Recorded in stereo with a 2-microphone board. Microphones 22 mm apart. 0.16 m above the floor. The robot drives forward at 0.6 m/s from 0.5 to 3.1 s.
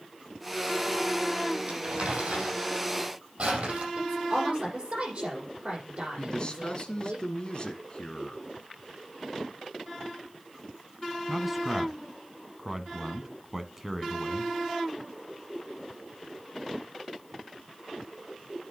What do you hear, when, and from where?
1.7 s crumpling: 50° right (ahead or behind), 5.5 m; by 3.9 s 60° right (ahead or behind), 5.5 m
4.0 s a woman speaking: 50° right (ahead or behind), 6.5 m
6.2 s a man speaking: 40° left (ahead or behind), 1.4 m
11.3 s a man speaking: 10° right (ahead or behind), 1.0 m